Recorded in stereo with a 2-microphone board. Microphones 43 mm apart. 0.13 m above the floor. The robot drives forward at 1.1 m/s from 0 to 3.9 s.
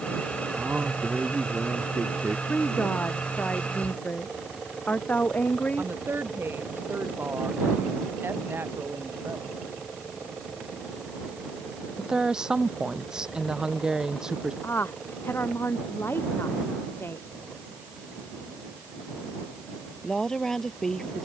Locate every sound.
0.5 s a man speaking: 40° right (ahead or behind); by 2.4 s 45° right (ahead or behind)
2.5 s a woman speaking: 30° left (ahead or behind); by 5.9 s 35° left (ahead or behind)
5.8 s a woman speaking: 65° right (ahead or behind)
12.0 s a woman speaking: 15° right (ahead or behind)
14.6 s a woman speaking: 60° left (ahead or behind)
20.0 s a woman speaking: 10° left (ahead or behind)